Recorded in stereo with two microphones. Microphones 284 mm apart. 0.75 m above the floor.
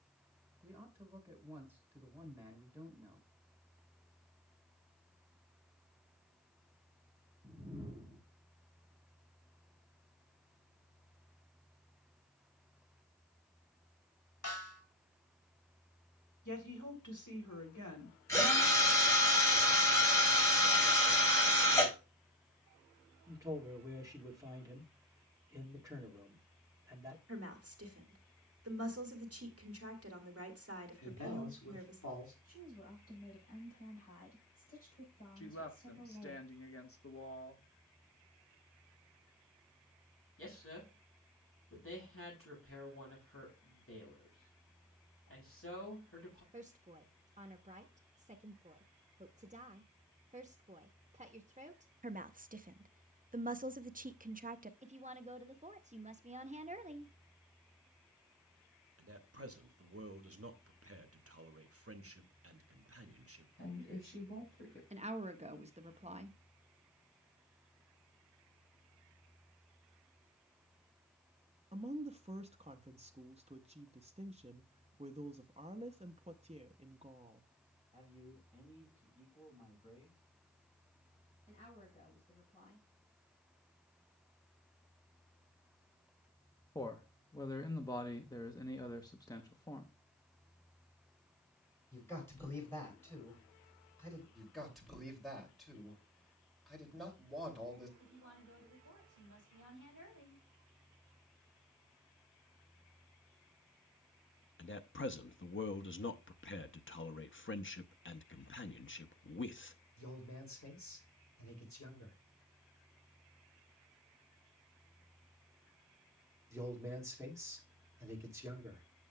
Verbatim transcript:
They ought to look at once to the one man we don't know. Yet he hoped to see her again. He told her where she would find him, in the Kerner room, and that... Her mouth stiffened. The muscles of the cheek contracted on the right side of her pale, nervous... False. Shoes were often made of untanned hide, stitched with bones. She left them standing layers. Against the wall. Yes, sir. But they had to repair one of her bailers. And so her department... First boy, honor bright. Second boy, hope to die. First boy, cut your throat. Her mouth stiffened. The muscles of the cheek contracted. If you want to go to the forts, you must be on hand early. At present, the world is not prepared to tolerate friendship and companionship. And if she won't forget... An hour ago was the reply. Among the first conference schools to achieve distinction were those of Arles and Poitiers in Gaul. Have you any to equal my grade? An hour ago was the reply. Four. Whether in the body there is any other substantial form. You've got to believe that, too. I did... You've got to believe that, too. I did not want all this... If you want to go to the forts, you must be on hand early. And at present, the world is not prepared to tolerate friendship and companionship with... The old man's face, and he gets younger. The old man's face, and he gets younger.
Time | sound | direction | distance
0.6 | a man speaking | 10° right (ahead or behind) | 3.5 m
7.4 | a whoosh | 15° right (ahead or behind) | 3 m
14.4 | a snare drum | 75° left (ahead or behind) | 2 m
16.4 | a woman speaking | 70° left (ahead or behind) | 3 m
18.3 | a drill | 10° left (ahead or behind) | 3 m
23.3 | a man speaking | 10° right (ahead or behind) | 1.8 m
27.3 | a woman speaking | 50° right (ahead or behind) | 1.7 m
31.0 | a man speaking | 70° left (ahead or behind) | 2.5 m
32.5 | a woman speaking | 30° left (ahead or behind) | 5 m
35.4 | a woman speaking | 45° left (ahead or behind) | 1.2 m
40.4 | a man speaking | 45° left (ahead or behind) | 5.5 m
46.5 | a woman speaking | 25° right (ahead or behind) | 0.7 m
52.0 | a woman speaking | 30° right (ahead or behind) | 0.5 m
54.8 | a woman speaking | 25° right (ahead or behind) | 0.7 m
59.0 | a man speaking | 50° right (ahead or behind) | 0.9 m
63.6 | a woman speaking | 45° left (ahead or behind) | 4 m
64.9 | a woman speaking | 20° right (ahead or behind) | 0.7 m
71.7 | a woman speaking | 20° right (ahead or behind) | 0.5 m
77.9 | a man speaking | 20° left (ahead or behind) | 4 m
81.5 | a woman speaking | 20° left (ahead or behind) | 3.5 m
86.8 | a man speaking | 10° left (ahead or behind) | 0.7 m
91.9 | a man speaking | 10° left (ahead or behind) | 4.5 m
94.3 | a man speaking | centre (ahead or behind) | 2.5 m
98.0 | a woman speaking | 75° left (ahead or behind) | 5 m
104.6 | a man speaking | 40° left (ahead or behind) | 0.6 m
110.0 | a man speaking | 65° left (ahead or behind) | 2.5 m
116.5 | a man speaking | 10° right (ahead or behind) | 1.8 m